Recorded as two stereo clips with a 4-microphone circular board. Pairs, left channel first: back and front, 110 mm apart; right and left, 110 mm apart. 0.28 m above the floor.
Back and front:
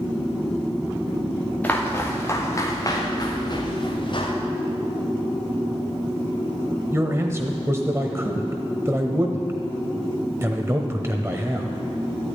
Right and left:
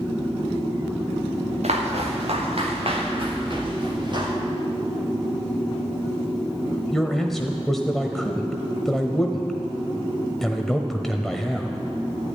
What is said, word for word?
Your answer was that I couldn't, that I wouldn't, and I don't pretend I have.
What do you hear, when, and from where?
1.6 s footsteps: 105° left, 3 m; by 4.3 s 135° left, 4 m
6.9 s a man speaking: 5° right, 1.1 m